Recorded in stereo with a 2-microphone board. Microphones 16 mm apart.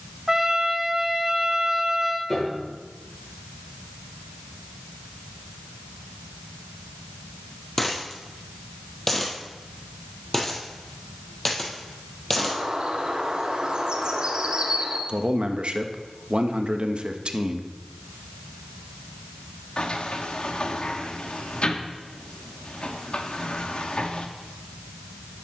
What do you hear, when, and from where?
0.3 s a trumpet: 30° right (ahead or behind), 1.7 m
2.3 s a piano: 25° left (ahead or behind), 6.5 m
7.8 s a dropped coin: 15° left (ahead or behind), 3 m
12.4 s a bird: 55° right (ahead or behind), 1.7 m
15.1 s a man speaking: 80° right, 1.2 m
19.8 s a sliding door: 80° left, 1.2 m